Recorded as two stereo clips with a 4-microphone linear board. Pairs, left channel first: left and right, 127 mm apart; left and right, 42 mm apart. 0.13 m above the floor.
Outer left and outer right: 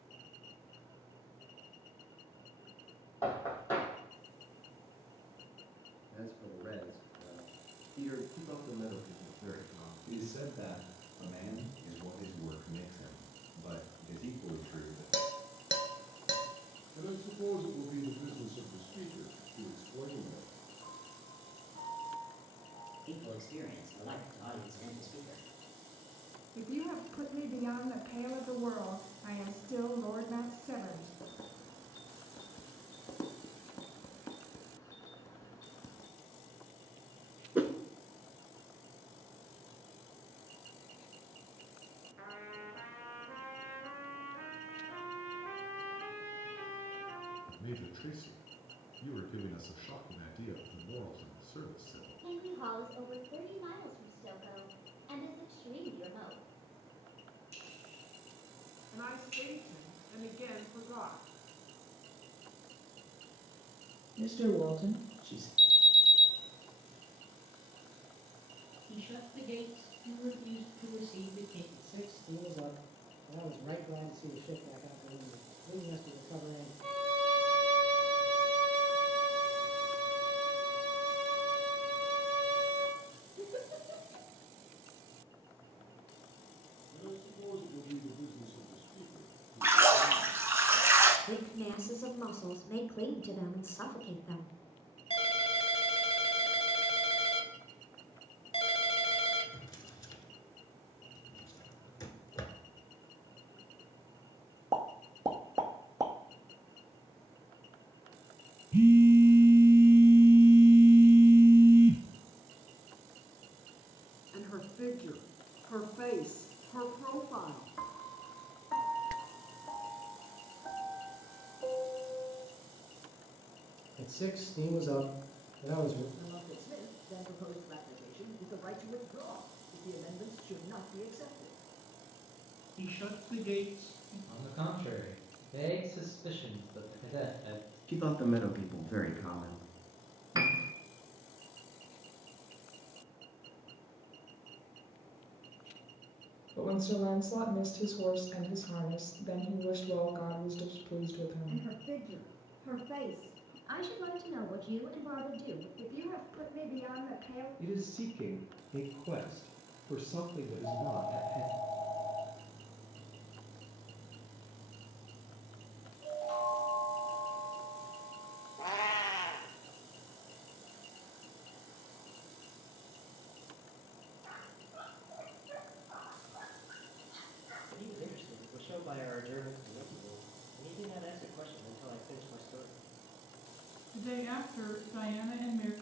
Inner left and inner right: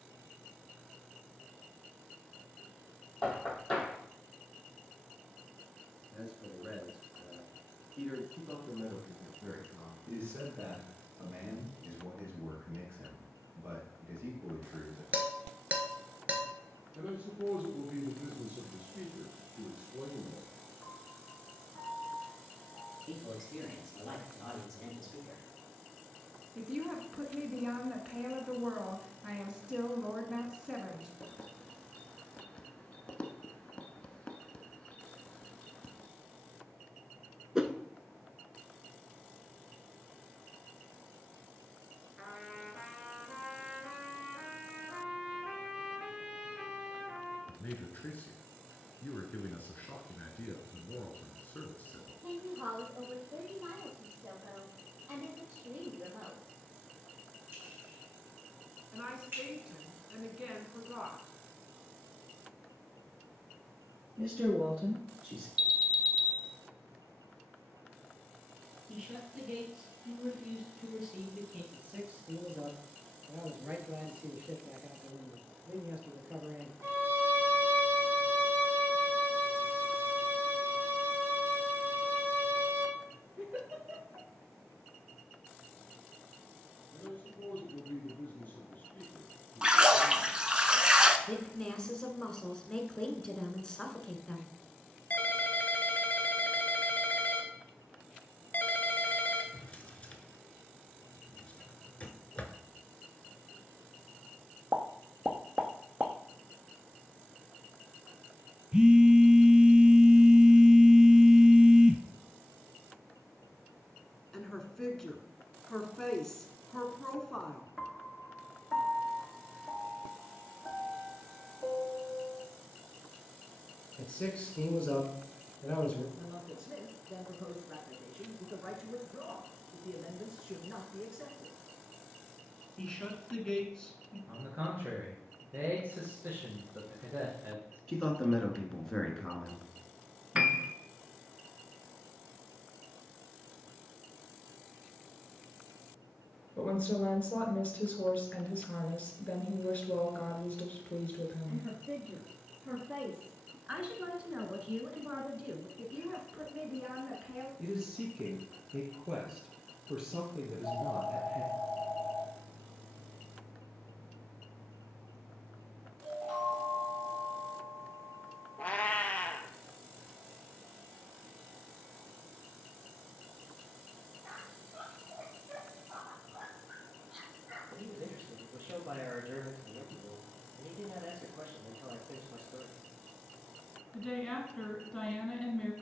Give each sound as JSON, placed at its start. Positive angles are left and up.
{"t": 3.2, "sound": "knocking", "side_deg": 20, "distance_m": 4.5}
{"t": 6.1, "sound": "a man speaking", "side_deg": -15, "distance_m": 1.4}
{"t": 8.3, "sound": "a man speaking", "side_deg": -20, "distance_m": 1.8}
{"t": 10.1, "sound": "a man speaking", "side_deg": -60, "distance_m": 3.0}
{"t": 15.1, "sound": "dishes clattering", "side_deg": -35, "distance_m": 1.3}
{"t": 16.9, "sound": "a man speaking", "side_deg": -30, "distance_m": 2.0}
{"t": 20.8, "sound": "a piano", "side_deg": 40, "distance_m": 2.0}
{"t": 23.1, "sound": "a man speaking", "side_deg": 5, "distance_m": 3.5}
{"t": 26.6, "sound": "a woman speaking", "side_deg": -20, "distance_m": 1.6}
{"t": 31.2, "sound": "keys jangling", "side_deg": 25, "distance_m": 0.8}
{"t": 37.5, "sound": "a whoosh", "side_deg": -15, "distance_m": 0.6}
{"t": 42.2, "sound": "a trumpet", "side_deg": -20, "distance_m": 1.3}
{"t": 47.5, "sound": "a man speaking", "side_deg": 40, "distance_m": 1.8}
{"t": 52.2, "sound": "a woman speaking", "side_deg": -55, "distance_m": 3.5}
{"t": 57.5, "sound": "a clink", "side_deg": -55, "distance_m": 3.5}
{"t": 58.9, "sound": "a woman speaking", "side_deg": -20, "distance_m": 1.6}
{"t": 64.2, "sound": "a man speaking", "side_deg": -45, "distance_m": 3.5}
{"t": 65.6, "sound": "an alarm", "side_deg": -5, "distance_m": 0.9}
{"t": 68.9, "sound": "a man speaking", "side_deg": -10, "distance_m": 3.0}
{"t": 71.7, "sound": "a man speaking", "side_deg": -35, "distance_m": 1.7}
{"t": 76.8, "sound": "a violin", "side_deg": -60, "distance_m": 3.0}
{"t": 83.4, "sound": "a giggle", "side_deg": -50, "distance_m": 3.5}
{"t": 86.9, "sound": "a man speaking", "side_deg": 40, "distance_m": 4.0}
{"t": 89.6, "sound": "a splash", "side_deg": -20, "distance_m": 0.6}
{"t": 91.3, "sound": "a woman speaking", "side_deg": 20, "distance_m": 1.2}
{"t": 95.1, "sound": "a ringtone", "side_deg": 45, "distance_m": 1.1}
{"t": 99.5, "sound": "a drawer", "side_deg": 30, "distance_m": 0.9}
{"t": 104.7, "sound": "a pop", "side_deg": -30, "distance_m": 1.1}
{"t": 108.7, "sound": "a phone buzzing", "side_deg": -20, "distance_m": 0.6}
{"t": 114.3, "sound": "a woman speaking", "side_deg": 10, "distance_m": 1.1}
{"t": 117.8, "sound": "a piano", "side_deg": 5, "distance_m": 0.7}
{"t": 124.0, "sound": "a man speaking", "side_deg": 25, "distance_m": 1.3}
{"t": 126.1, "sound": "a man speaking", "side_deg": -15, "distance_m": 1.9}
{"t": 132.8, "sound": "a man speaking", "side_deg": 15, "distance_m": 1.3}
{"t": 134.3, "sound": "a man speaking", "side_deg": -55, "distance_m": 2.0}
{"t": 137.9, "sound": "a man speaking", "side_deg": 10, "distance_m": 1.6}
{"t": 140.3, "sound": "a piano", "side_deg": -30, "distance_m": 0.7}
{"t": 146.6, "sound": "a woman speaking", "side_deg": 35, "distance_m": 1.7}
{"t": 151.5, "sound": "a woman speaking", "side_deg": -25, "distance_m": 1.6}
{"t": 153.7, "sound": "a woman speaking", "side_deg": -30, "distance_m": 1.3}
{"t": 155.8, "sound": "a woman speaking", "side_deg": -20, "distance_m": 2.0}
{"t": 157.6, "sound": "a man speaking", "side_deg": -20, "distance_m": 4.0}
{"t": 160.4, "sound": "a phone ringing", "side_deg": 30, "distance_m": 2.0}
{"t": 166.0, "sound": "a chime", "side_deg": 0, "distance_m": 3.5}
{"t": 168.6, "sound": "a cat meowing", "side_deg": 35, "distance_m": 0.6}
{"t": 174.2, "sound": "a squeak", "side_deg": -20, "distance_m": 3.0}
{"t": 177.7, "sound": "a man speaking", "side_deg": -55, "distance_m": 3.0}
{"t": 183.9, "sound": "a woman speaking", "side_deg": 15, "distance_m": 1.8}